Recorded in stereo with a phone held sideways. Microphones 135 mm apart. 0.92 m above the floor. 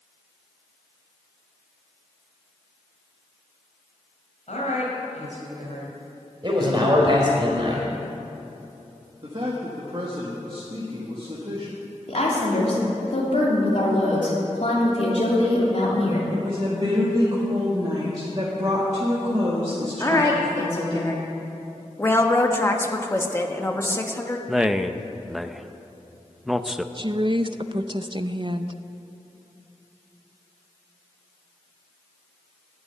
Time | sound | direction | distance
4.5 | a woman speaking | 65° left (ahead or behind) | 4.5 m
6.4 | a man speaking | 40° right (ahead or behind) | 3.5 m
9.2 | a man speaking | 40° right (ahead or behind) | 1.5 m
12.1 | a woman speaking | 60° left (ahead or behind) | 2.5 m
16.3 | a woman speaking | 40° right (ahead or behind) | 1.7 m
20.0 | a woman speaking | 25° left (ahead or behind) | 1.5 m
22.0 | a woman speaking | 20° left (ahead or behind) | 1.1 m
24.5 | a man speaking | 5° right (ahead or behind) | 0.6 m
27.0 | a woman speaking | 40° right (ahead or behind) | 0.5 m